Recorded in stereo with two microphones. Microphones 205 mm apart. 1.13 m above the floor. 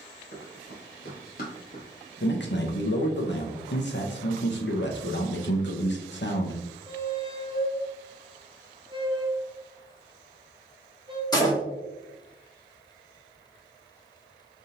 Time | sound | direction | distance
0.3 | running footsteps | 55° left (ahead or behind) | 2.0 m
2.2 | a man speaking | 60° left (ahead or behind) | 0.9 m
6.9 | a squeak | 25° right (ahead or behind) | 0.8 m
11.3 | a door slam | 20° left (ahead or behind) | 1.6 m